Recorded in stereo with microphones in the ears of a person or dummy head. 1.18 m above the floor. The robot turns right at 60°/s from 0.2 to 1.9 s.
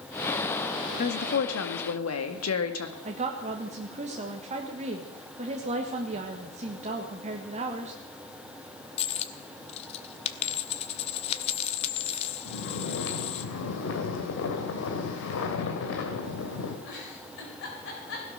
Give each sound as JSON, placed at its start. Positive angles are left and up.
{"t": 1.0, "sound": "a woman speaking", "azimuth_deg": 45, "distance_m": 1.8}
{"t": 3.0, "sound": "a woman speaking", "side_deg": -30, "distance_m": 1.6}
{"t": 9.0, "sound": "a dropped coin", "side_deg": 35, "distance_m": 1.0}
{"t": 12.4, "sound": "snoring", "side_deg": 65, "distance_m": 2.5}
{"t": 16.9, "sound": "a giggle", "side_deg": 55, "distance_m": 4.0}